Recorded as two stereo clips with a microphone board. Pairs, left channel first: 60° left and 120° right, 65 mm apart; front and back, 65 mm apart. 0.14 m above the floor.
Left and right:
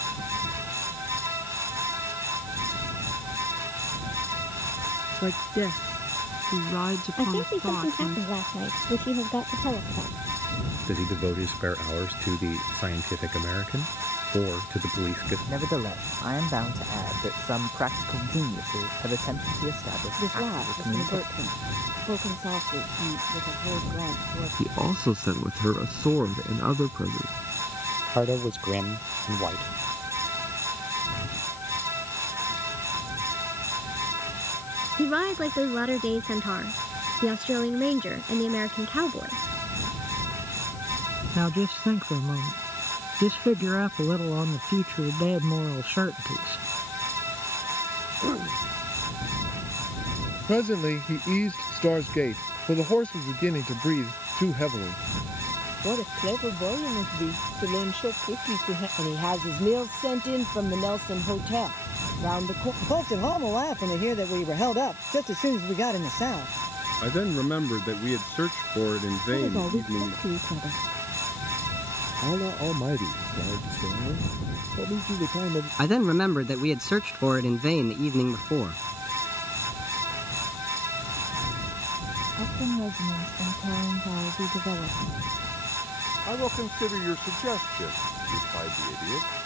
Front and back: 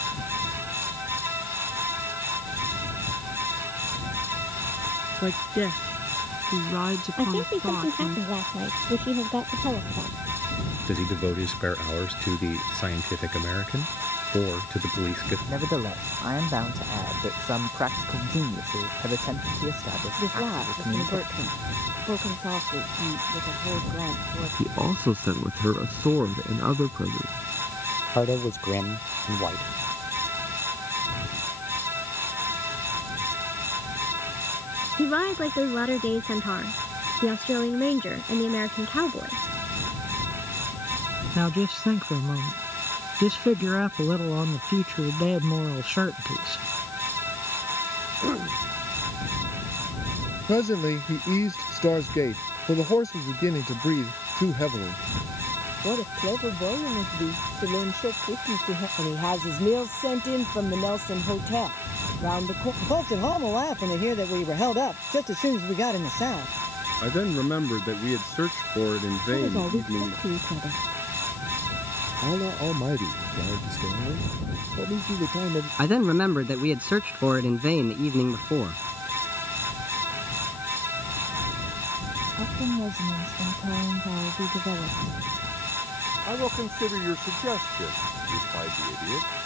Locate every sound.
5.2 s a woman speaking: 45° left; by 8.2 s 170° left
7.2 s a woman speaking: 115° left
10.9 s a man speaking: 70° right
15.5 s a man speaking: 155° right
20.2 s a woman speaking: 115° right
24.6 s a man speaking: 175° right
28.1 s a man speaking: 45° right
35.0 s a woman speaking: 50° right
41.4 s a man speaking: 110° right
48.2 s a cough: 130° right
50.5 s a man speaking: 5° right
55.8 s a woman speaking: 20° right
59.0 s a woman speaking: 50° right
62.8 s a man speaking: 30° left
67.0 s a man speaking: 20° left
69.3 s a woman speaking: 155° right
72.2 s a man speaking: 165° right
75.8 s a man speaking: 175° left
82.3 s a woman speaking: 170° right
86.3 s a man speaking: 125° left